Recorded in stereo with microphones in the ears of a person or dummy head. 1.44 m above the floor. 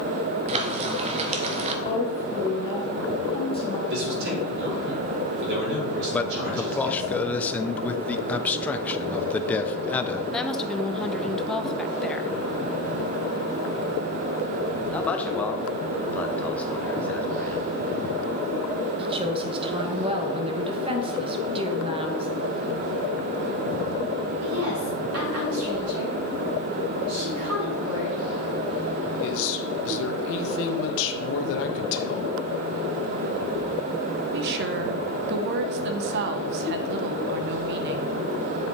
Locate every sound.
0.5 s frying: 35° right (ahead or behind), 1.1 m
1.9 s a woman speaking: 25° left (ahead or behind), 1.8 m
3.9 s a man speaking: 70° right (ahead or behind), 4.5 m
6.1 s a man speaking: 10° left (ahead or behind), 0.9 m
10.3 s a woman speaking: 5° left (ahead or behind), 0.8 m
14.9 s a man speaking: 10° left (ahead or behind), 1.1 m
19.0 s a woman speaking: 30° right (ahead or behind), 1.6 m
24.4 s a woman speaking: 85° right, 4.5 m
29.2 s a man speaking: 75° left (ahead or behind), 1.1 m
34.3 s a woman speaking: 55° right (ahead or behind), 0.6 m